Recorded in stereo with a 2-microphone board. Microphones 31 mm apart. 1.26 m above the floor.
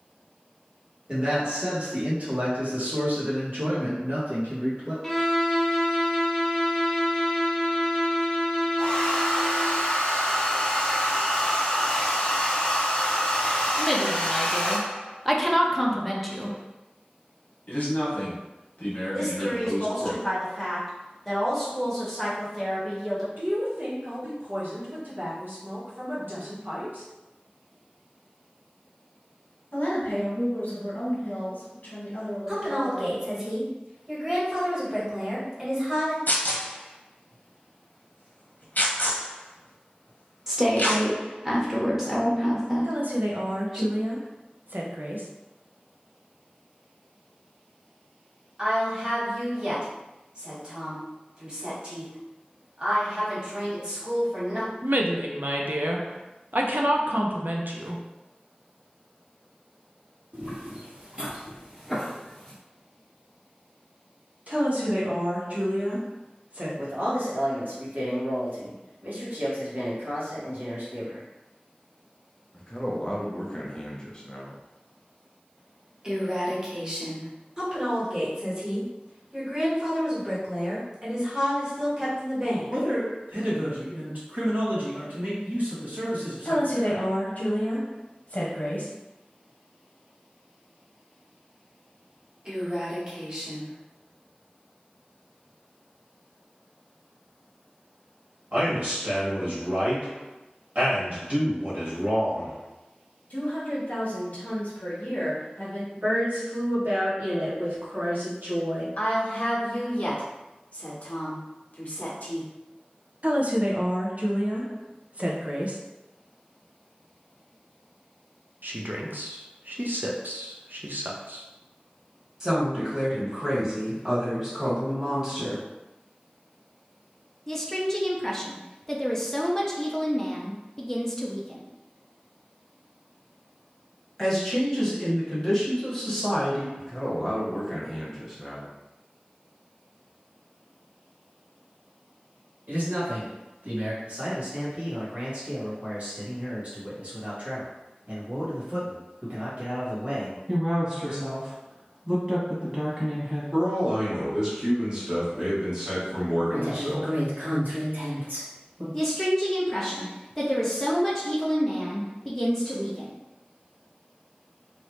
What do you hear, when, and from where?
1.1 s a man speaking: 30° right (ahead or behind), 1.5 m; by 4.9 s 65° right (ahead or behind), 1.3 m
5.0 s a violin: 5° left (ahead or behind), 0.6 m
8.8 s a hair dryer: 30° left (ahead or behind), 0.9 m
13.8 s a woman speaking: 5° right (ahead or behind), 0.6 m
17.7 s a man speaking: 55° left (ahead or behind), 1.3 m
19.1 s a woman speaking: 5° left (ahead or behind), 1.2 m
23.4 s a woman speaking: 85° right, 1.4 m
29.7 s a woman speaking: 60° left (ahead or behind), 1.3 m
32.5 s a woman speaking: 20° right (ahead or behind), 1.7 m
36.3 s tearing paper: 60° left (ahead or behind), 0.7 m
40.5 s a woman speaking: 15° right (ahead or behind), 1.1 m
42.8 s a woman speaking: 70° right (ahead or behind), 0.7 m
48.6 s a woman speaking: 30° right (ahead or behind), 1.6 m
54.8 s a woman speaking: 75° right (ahead or behind), 0.6 m
60.3 s footsteps: 50° right (ahead or behind), 1.9 m; by 62.5 s 20° left (ahead or behind), 1.3 m
64.5 s a woman speaking: 45° right (ahead or behind), 1.3 m
66.8 s a man speaking: 70° right (ahead or behind), 1.5 m
72.5 s a man speaking: 25° left (ahead or behind), 0.7 m
76.0 s a woman speaking: 20° right (ahead or behind), 1.0 m
77.6 s a woman speaking: 20° right (ahead or behind), 1.6 m
82.7 s a man speaking: 60° right (ahead or behind), 1.8 m
86.5 s a woman speaking: 55° left (ahead or behind), 0.7 m
92.5 s a woman speaking: 25° right (ahead or behind), 1.2 m
98.5 s a man speaking: 55° right (ahead or behind), 1.6 m
103.3 s a woman speaking: 60° left (ahead or behind), 0.9 m
105.9 s a woman speaking: 65° right (ahead or behind), 1.3 m
109.0 s a woman speaking: 45° left (ahead or behind), 1.1 m
113.2 s a woman speaking: 45° right (ahead or behind), 0.6 m
118.6 s a man speaking: 70° right (ahead or behind), 0.6 m
122.4 s a woman speaking: 15° right (ahead or behind), 1.8 m
127.5 s a woman speaking: 15° left (ahead or behind), 0.5 m
134.2 s a man speaking: 10° left (ahead or behind), 1.4 m
136.8 s a man speaking: centre (ahead or behind), 1.2 m
142.7 s a man speaking: 65° right (ahead or behind), 1.4 m
144.1 s a man speaking: 45° right (ahead or behind), 1.5 m
150.5 s a woman speaking: 20° right (ahead or behind), 2.0 m
153.5 s a man speaking: 20° right (ahead or behind), 1.3 m
156.5 s a woman speaking: 75° right (ahead or behind), 1.4 m
158.9 s a woman speaking: 5° left (ahead or behind), 0.7 m